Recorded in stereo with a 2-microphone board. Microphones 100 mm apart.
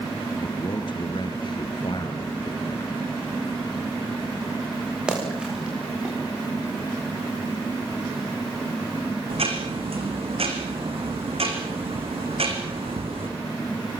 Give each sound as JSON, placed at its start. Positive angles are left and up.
{"t": 0.4, "sound": "a man speaking", "side_deg": 55, "distance_m": 3.0}
{"t": 5.1, "sound": "a splash", "side_deg": -10, "distance_m": 9.5}
{"t": 9.3, "sound": "ticking", "side_deg": -70, "distance_m": 5.0}